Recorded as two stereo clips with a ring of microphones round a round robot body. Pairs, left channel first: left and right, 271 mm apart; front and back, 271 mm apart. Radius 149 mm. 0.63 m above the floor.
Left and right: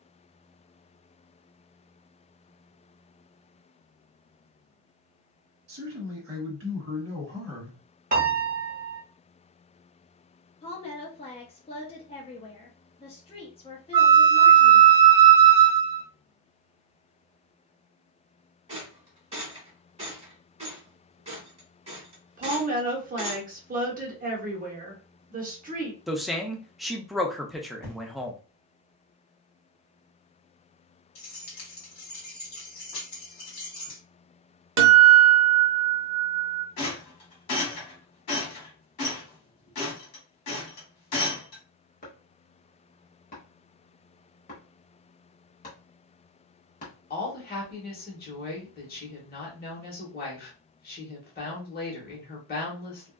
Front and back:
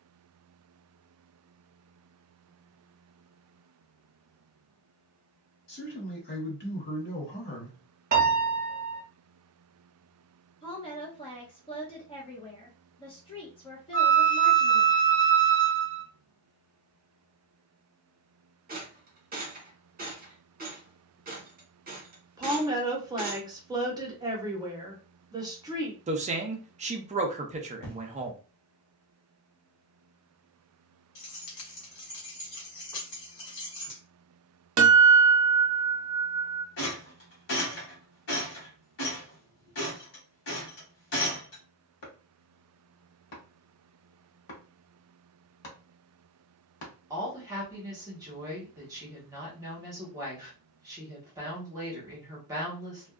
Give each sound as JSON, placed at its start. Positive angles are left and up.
{"t": 5.7, "sound": "a man speaking", "azimuth_deg": -40, "distance_m": 1.7}
{"t": 8.1, "sound": "a piano", "azimuth_deg": -135, "distance_m": 0.8}
{"t": 10.6, "sound": "a woman speaking", "azimuth_deg": 45, "distance_m": 0.6}
{"t": 13.9, "sound": "a flute", "azimuth_deg": -75, "distance_m": 0.9}
{"t": 18.7, "sound": "a rattle", "azimuth_deg": -145, "distance_m": 1.3}
{"t": 22.4, "sound": "a woman speaking", "azimuth_deg": -115, "distance_m": 1.0}
{"t": 26.1, "sound": "a man speaking", "azimuth_deg": 180, "distance_m": 0.5}
{"t": 27.8, "sound": "an explosion", "azimuth_deg": -40, "distance_m": 1.3}
{"t": 31.1, "sound": "keys jangling", "azimuth_deg": 30, "distance_m": 1.5}
{"t": 34.8, "sound": "a guitar", "azimuth_deg": -140, "distance_m": 0.7}
{"t": 36.8, "sound": "a rattle", "azimuth_deg": 50, "distance_m": 1.3}
{"t": 42.0, "sound": "chopping", "azimuth_deg": 25, "distance_m": 0.8}
{"t": 47.1, "sound": "a woman speaking", "azimuth_deg": 110, "distance_m": 1.2}